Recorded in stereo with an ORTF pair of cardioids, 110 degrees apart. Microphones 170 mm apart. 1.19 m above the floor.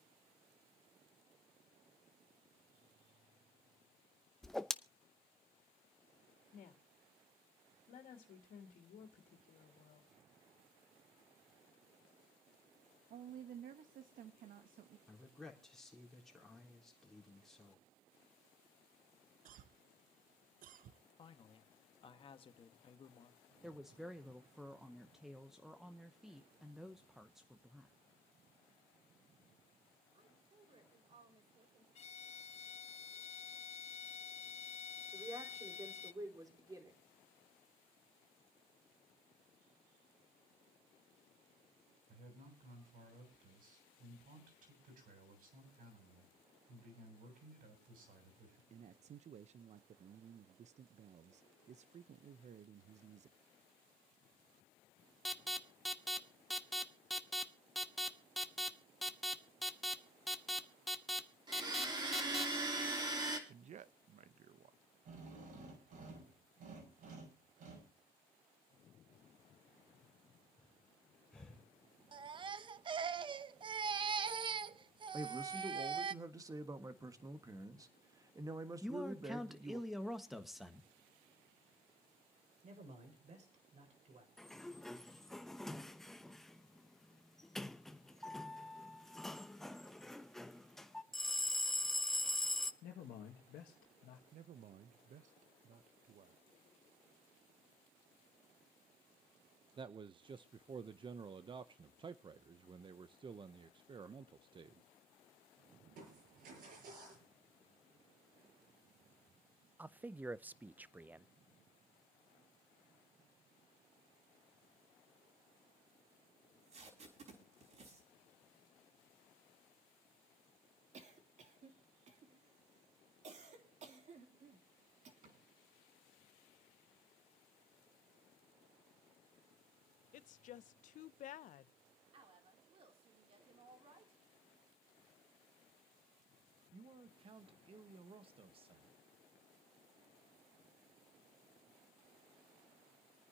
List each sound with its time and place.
4.4 s a whoosh: 5° left, 0.7 m
6.5 s a woman speaking: 60° left, 2.5 m
13.1 s a woman speaking: 65° right, 1.1 m
15.1 s a man speaking: 5° left, 4 m
19.4 s a cough: 60° right, 0.6 m
21.2 s a woman speaking: 35° left, 1.4 m
23.6 s a woman speaking: 5° right, 0.8 m
30.1 s a woman speaking: 35° right, 5 m
31.9 s a violin: 40° left, 0.6 m
35.1 s a woman speaking: 25° right, 4 m
42.1 s a man speaking: 65° right, 7.5 m
48.7 s a man speaking: 45° right, 0.8 m
55.2 s an alarm: straight ahead, 1.1 m
61.5 s a blender: 30° right, 3 m
63.5 s a man speaking: 50° right, 0.8 m
65.0 s a drill: 60° right, 6 m
70.6 s breathing: 5° left, 3.5 m
72.1 s a baby crying: 30° right, 0.6 m
75.1 s a man speaking: 20° right, 1.5 m
78.8 s a man speaking: straight ahead, 1.5 m
82.6 s a man speaking: 50° right, 5 m
84.4 s a sliding door: straight ahead, 0.6 m
91.1 s a bell: straight ahead, 0.5 m
92.8 s a man speaking: 70° left, 1.8 m
94.3 s a man speaking: 50° right, 0.8 m
99.8 s a man speaking: 30° right, 0.7 m
105.9 s crushing: 70° right, 7 m
109.8 s a man speaking: 10° right, 0.5 m
116.4 s tape being pulled: 45° right, 5.5 m
120.9 s a cough: 45° right, 2.5 m
125.2 s a cupboard door: 60° right, 7.5 m
130.1 s a woman speaking: 55° left, 0.6 m
132.1 s a woman speaking: 40° right, 3 m
136.7 s a man speaking: 40° right, 1.4 m